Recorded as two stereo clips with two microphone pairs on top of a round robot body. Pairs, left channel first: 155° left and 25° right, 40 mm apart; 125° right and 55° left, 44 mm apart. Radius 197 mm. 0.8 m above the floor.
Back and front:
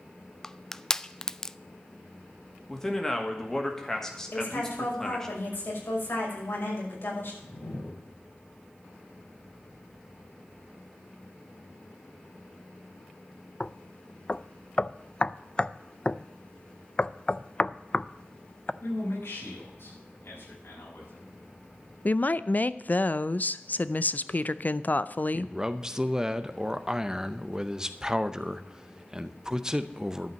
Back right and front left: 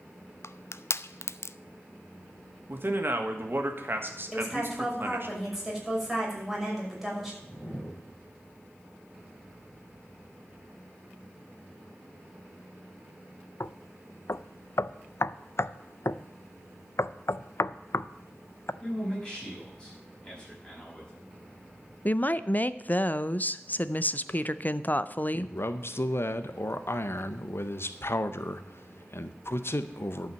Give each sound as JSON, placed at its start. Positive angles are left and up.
{"t": 0.4, "sound": "crushing", "azimuth_deg": -130, "distance_m": 0.5}
{"t": 2.7, "sound": "a man speaking", "azimuth_deg": 85, "distance_m": 2.5}
{"t": 4.3, "sound": "a woman speaking", "azimuth_deg": 140, "distance_m": 6.0}
{"t": 7.4, "sound": "a whoosh", "azimuth_deg": 165, "distance_m": 8.0}
{"t": 13.6, "sound": "knocking", "azimuth_deg": -140, "distance_m": 0.6}
{"t": 18.8, "sound": "a man speaking", "azimuth_deg": 160, "distance_m": 6.5}
{"t": 22.1, "sound": "a woman speaking", "azimuth_deg": -175, "distance_m": 0.7}
{"t": 25.3, "sound": "a man speaking", "azimuth_deg": -100, "distance_m": 0.8}